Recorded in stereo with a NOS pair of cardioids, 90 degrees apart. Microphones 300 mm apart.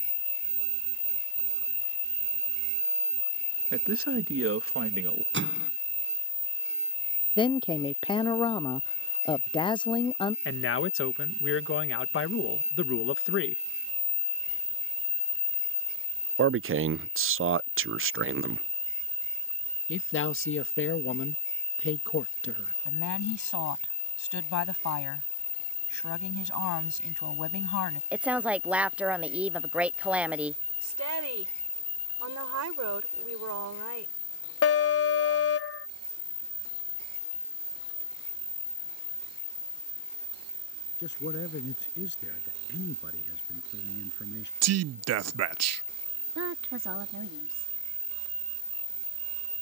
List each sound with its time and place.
3.7 s a man speaking: 45° right
5.3 s a microwave: 40° right
7.4 s a woman speaking: 15° left
10.4 s a man speaking: 45° left
16.4 s a man speaking: 45° right
19.9 s a man speaking: 45° left
22.9 s a woman speaking: 70° left
28.1 s a woman speaking: 5° right
30.8 s a woman speaking: 65° right
34.6 s an alarm: 50° left
41.0 s a man speaking: 35° left
44.6 s a man speaking: 60° right
46.4 s a woman speaking: 65° right